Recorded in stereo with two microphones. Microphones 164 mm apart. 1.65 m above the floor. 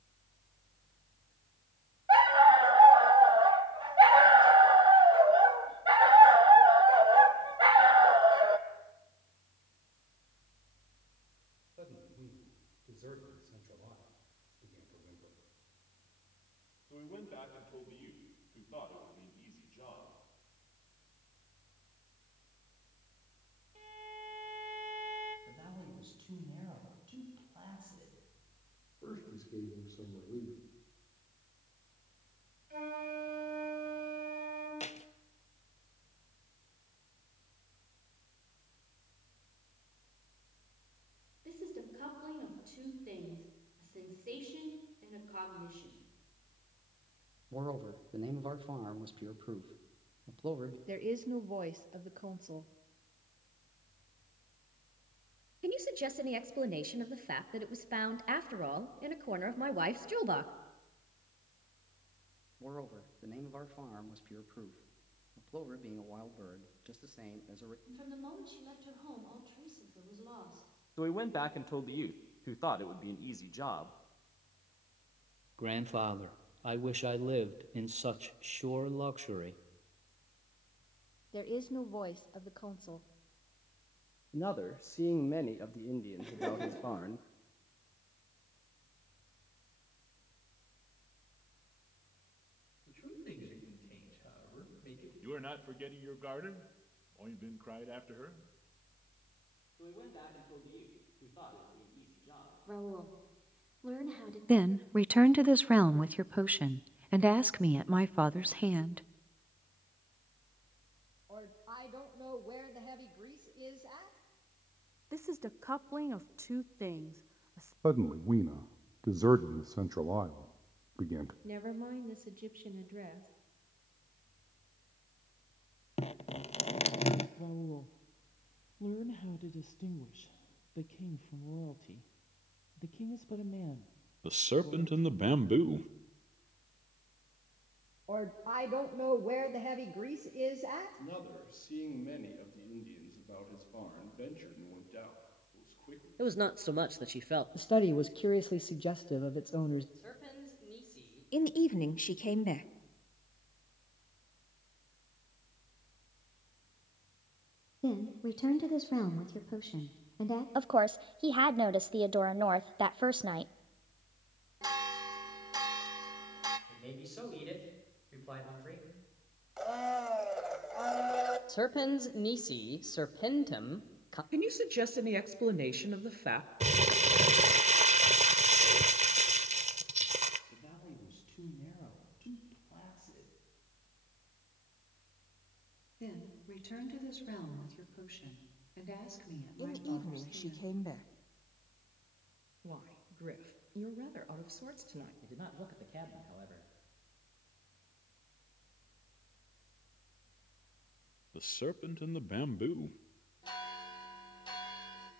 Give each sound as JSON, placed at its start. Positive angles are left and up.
{"t": 2.1, "sound": "a dog barking", "side_deg": -30, "distance_m": 1.2}
{"t": 11.8, "sound": "a man speaking", "side_deg": -80, "distance_m": 6.5}
{"t": 16.9, "sound": "a man speaking", "side_deg": 55, "distance_m": 7.5}
{"t": 23.8, "sound": "a violin", "side_deg": -50, "distance_m": 2.5}
{"t": 25.5, "sound": "a man speaking", "side_deg": -30, "distance_m": 9.0}
{"t": 29.0, "sound": "a man speaking", "side_deg": 20, "distance_m": 6.0}
{"t": 32.7, "sound": "a flute", "side_deg": -75, "distance_m": 5.0}
{"t": 34.8, "sound": "keys jangling", "side_deg": 45, "distance_m": 0.7}
{"t": 41.5, "sound": "a woman speaking", "side_deg": -65, "distance_m": 7.0}
{"t": 47.5, "sound": "a man speaking", "side_deg": -35, "distance_m": 1.8}
{"t": 50.9, "sound": "a woman speaking", "side_deg": -60, "distance_m": 1.2}
{"t": 55.6, "sound": "a woman speaking", "side_deg": -65, "distance_m": 1.4}
{"t": 62.6, "sound": "a man speaking", "side_deg": -5, "distance_m": 2.0}
{"t": 67.9, "sound": "a woman speaking", "side_deg": -30, "distance_m": 6.5}
{"t": 71.0, "sound": "a man speaking", "side_deg": 20, "distance_m": 1.1}
{"t": 75.6, "sound": "a man speaking", "side_deg": -50, "distance_m": 1.0}
{"t": 81.3, "sound": "a woman speaking", "side_deg": 30, "distance_m": 1.0}
{"t": 84.3, "sound": "a man speaking", "side_deg": 15, "distance_m": 0.7}
{"t": 86.2, "sound": "laughter", "side_deg": 0, "distance_m": 3.5}
{"t": 92.9, "sound": "a man speaking", "side_deg": 75, "distance_m": 8.5}
{"t": 95.2, "sound": "a man speaking", "side_deg": -10, "distance_m": 2.0}
{"t": 99.8, "sound": "a man speaking", "side_deg": 30, "distance_m": 5.0}
{"t": 102.7, "sound": "a woman speaking", "side_deg": -5, "distance_m": 3.5}
{"t": 104.5, "sound": "a woman speaking", "side_deg": -10, "distance_m": 0.6}
{"t": 111.3, "sound": "a woman speaking", "side_deg": -30, "distance_m": 2.5}
{"t": 115.1, "sound": "a woman speaking", "side_deg": -15, "distance_m": 0.6}
{"t": 117.8, "sound": "a man speaking", "side_deg": -25, "distance_m": 0.6}
{"t": 121.4, "sound": "a woman speaking", "side_deg": -65, "distance_m": 2.0}
{"t": 126.0, "sound": "dripping", "side_deg": 45, "distance_m": 0.5}
{"t": 127.4, "sound": "a woman speaking", "side_deg": 50, "distance_m": 0.7}
{"t": 134.2, "sound": "a man speaking", "side_deg": -50, "distance_m": 0.8}
{"t": 138.1, "sound": "a woman speaking", "side_deg": -50, "distance_m": 1.4}
{"t": 141.0, "sound": "a man speaking", "side_deg": 65, "distance_m": 3.5}
{"t": 146.2, "sound": "a man speaking", "side_deg": -75, "distance_m": 0.8}
{"t": 147.6, "sound": "a man speaking", "side_deg": 35, "distance_m": 0.7}
{"t": 149.9, "sound": "a man speaking", "side_deg": 5, "distance_m": 4.5}
{"t": 151.3, "sound": "a woman speaking", "side_deg": 60, "distance_m": 0.8}
{"t": 157.8, "sound": "a woman speaking", "side_deg": 25, "distance_m": 1.3}
{"t": 160.6, "sound": "a woman speaking", "side_deg": -35, "distance_m": 0.6}
{"t": 164.6, "sound": "a bell", "side_deg": -25, "distance_m": 1.2}
{"t": 166.7, "sound": "a man speaking", "side_deg": 0, "distance_m": 9.5}
{"t": 169.6, "sound": "a blender", "side_deg": -5, "distance_m": 1.7}
{"t": 171.5, "sound": "a man speaking", "side_deg": 25, "distance_m": 1.4}
{"t": 174.3, "sound": "a woman speaking", "side_deg": -80, "distance_m": 1.4}
{"t": 176.6, "sound": "crumpling", "side_deg": -45, "distance_m": 0.6}
{"t": 180.5, "sound": "a man speaking", "side_deg": 55, "distance_m": 3.5}
{"t": 186.0, "sound": "a woman speaking", "side_deg": 85, "distance_m": 4.5}
{"t": 189.6, "sound": "a woman speaking", "side_deg": 25, "distance_m": 1.2}
{"t": 192.6, "sound": "a woman speaking", "side_deg": -80, "distance_m": 2.0}
{"t": 195.2, "sound": "a man speaking", "side_deg": -80, "distance_m": 2.0}
{"t": 201.3, "sound": "a man speaking", "side_deg": 65, "distance_m": 0.5}
{"t": 203.4, "sound": "a bell", "side_deg": 30, "distance_m": 3.5}